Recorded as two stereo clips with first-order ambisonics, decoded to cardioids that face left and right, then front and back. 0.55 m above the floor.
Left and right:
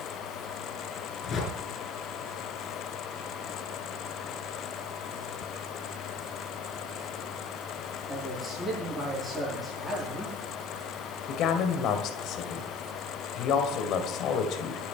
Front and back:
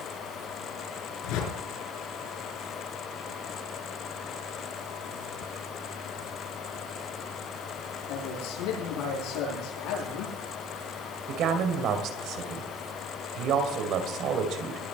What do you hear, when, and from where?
1.2 s a whoosh: 25° left, 3 m
8.1 s a man speaking: 5° right, 9.5 m
11.3 s a woman speaking: 135° left, 2 m